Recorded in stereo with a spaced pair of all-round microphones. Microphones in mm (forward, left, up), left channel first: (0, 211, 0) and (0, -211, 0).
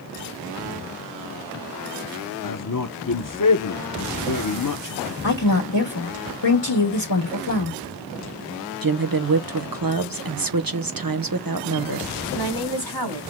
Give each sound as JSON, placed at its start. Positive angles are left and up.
{"t": 2.4, "sound": "a man speaking", "side_deg": 50, "distance_m": 0.7}
{"t": 5.2, "sound": "a woman speaking", "side_deg": 80, "distance_m": 1.7}
{"t": 8.8, "sound": "a woman speaking", "side_deg": -55, "distance_m": 0.9}
{"t": 12.3, "sound": "a woman speaking", "side_deg": -60, "distance_m": 2.5}